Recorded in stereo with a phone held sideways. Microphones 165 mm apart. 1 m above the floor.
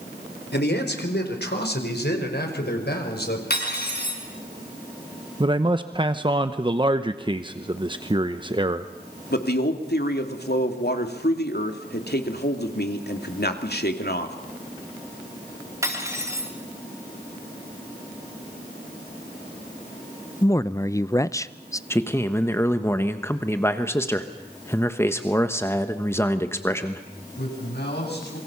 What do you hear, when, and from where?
0.5 s a man speaking: 80° left, 4 m; by 3.4 s 70° left (ahead or behind), 5 m
3.5 s cutlery clinking: 70° left (ahead or behind), 5.5 m
5.4 s a man speaking: 30° right (ahead or behind), 0.8 m
9.3 s a man speaking: 70° left (ahead or behind), 2.5 m
15.8 s cutlery clinking: 20° right (ahead or behind), 4 m
20.4 s a man speaking: 20° left (ahead or behind), 0.5 m
21.9 s a man speaking: 15° left (ahead or behind), 1.1 m
27.4 s a man speaking: 80° left, 8.5 m